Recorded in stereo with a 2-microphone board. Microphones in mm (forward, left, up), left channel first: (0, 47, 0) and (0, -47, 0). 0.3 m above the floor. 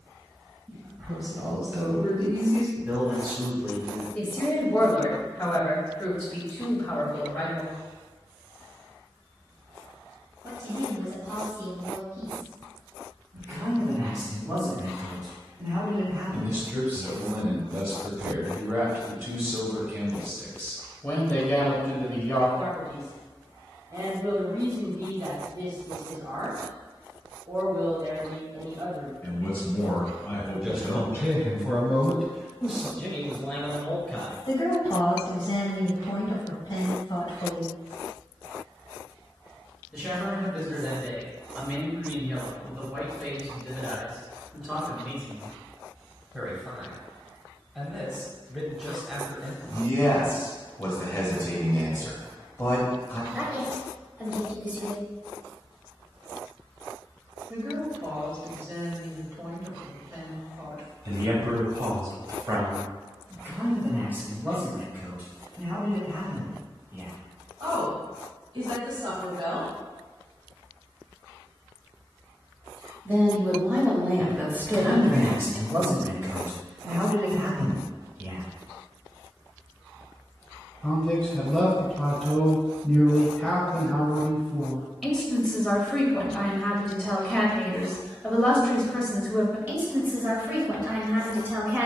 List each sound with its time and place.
0.7 s a woman speaking: 15° right (ahead or behind), 1.5 m; by 2.7 s 55° right (ahead or behind), 2.0 m
2.8 s a man speaking: 15° right (ahead or behind), 1.4 m
4.2 s a woman speaking: 15° left (ahead or behind), 1.1 m
10.4 s a woman speaking: 30° right (ahead or behind), 1.4 m
13.3 s a man speaking: 45° right (ahead or behind), 1.6 m
16.3 s a man speaking: 25° right (ahead or behind), 1.2 m
21.0 s a man speaking: 20° left (ahead or behind), 1.0 m
22.6 s a man speaking: 40° right (ahead or behind), 1.4 m
29.2 s a man speaking: 25° left (ahead or behind), 1.4 m
30.6 s a man speaking: 5° right (ahead or behind), 1.2 m
33.0 s a man speaking: 15° left (ahead or behind), 1.0 m
34.5 s a woman speaking: 45° left (ahead or behind), 1.2 m
39.9 s a man speaking: 10° right (ahead or behind), 1.5 m
46.3 s a man speaking: 5° right (ahead or behind), 1.3 m
49.6 s a man speaking: 25° left (ahead or behind), 1.1 m
53.3 s a woman speaking: 15° right (ahead or behind), 1.0 m
57.5 s a woman speaking: 30° right (ahead or behind), 1.2 m
61.0 s a man speaking: 40° right (ahead or behind), 1.1 m
63.3 s a man speaking: 20° right (ahead or behind), 1.7 m
67.6 s a woman speaking: 50° right (ahead or behind), 1.6 m
73.0 s a woman speaking: 20° right (ahead or behind), 0.9 m
74.6 s a man speaking: 25° right (ahead or behind), 0.9 m
80.8 s a man speaking: 10° left (ahead or behind), 1.3 m
85.0 s a woman speaking: 10° left (ahead or behind), 0.9 m
89.7 s a woman speaking: 20° right (ahead or behind), 0.9 m